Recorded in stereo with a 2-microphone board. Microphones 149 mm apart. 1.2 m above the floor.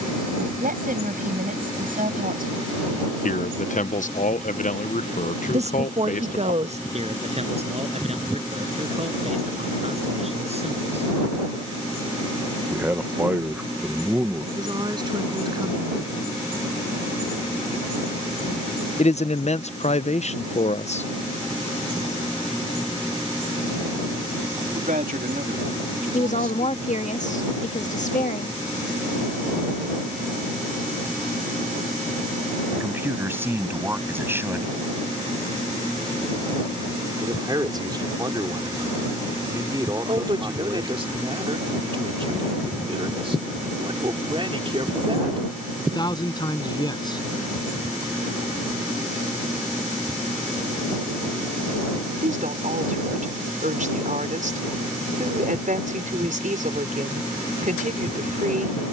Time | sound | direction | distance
0.6 | a woman speaking | 80° right | ?
3.2 | a man speaking | 65° left (ahead or behind) | ?
5.5 | a woman speaking | 50° right (ahead or behind) | ?
6.9 | a man speaking | 50° right (ahead or behind) | ?
12.7 | a man speaking | 15° right (ahead or behind) | ?
14.6 | a woman speaking | 30° right (ahead or behind) | ?
19.0 | a man speaking | 50° left (ahead or behind) | ?
24.7 | a man speaking | 80° right | ?
26.1 | a woman speaking | 60° left (ahead or behind) | ?
32.7 | a man speaking | 15° right (ahead or behind) | ?
37.2 | a man speaking | 30° right (ahead or behind) | ?
40.0 | a man speaking | 40° right (ahead or behind) | ?
45.8 | a man speaking | 30° left (ahead or behind) | ?
52.2 | a woman speaking | 70° right (ahead or behind) | ?